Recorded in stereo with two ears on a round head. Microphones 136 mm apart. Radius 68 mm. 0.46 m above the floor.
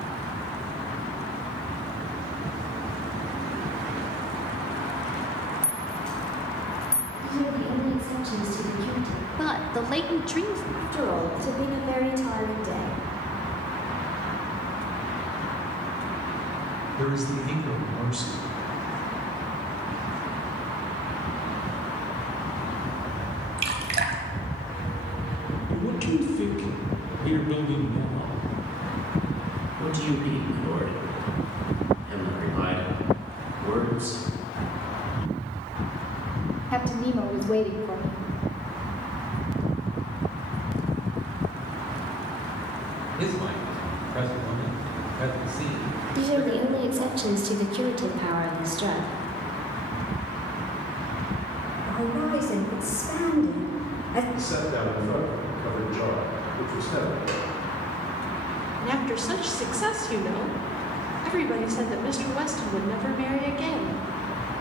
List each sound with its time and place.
5.6 s a rattle: 5° left (ahead or behind), 0.8 m
7.2 s a woman speaking: 40° right (ahead or behind), 4.5 m
9.4 s a woman speaking: 5° left (ahead or behind), 0.7 m
10.8 s a woman speaking: 15° right (ahead or behind), 1.8 m
17.0 s a man speaking: 5° right (ahead or behind), 2.5 m
23.6 s dripping: 70° right (ahead or behind), 1.1 m
25.7 s a man speaking: 50° left (ahead or behind), 1.7 m
29.8 s a man speaking: 15° right (ahead or behind), 4 m
36.7 s a woman speaking: 10° left (ahead or behind), 0.9 m
43.2 s a man speaking: 10° right (ahead or behind), 2 m
46.1 s a woman speaking: 35° right (ahead or behind), 1.1 m
51.9 s a woman speaking: 20° left (ahead or behind), 1.6 m
54.3 s a man speaking: 25° left (ahead or behind), 4.5 m
57.3 s a gunshot: 60° right (ahead or behind), 1.8 m
58.8 s a woman speaking: 5° right (ahead or behind), 1.2 m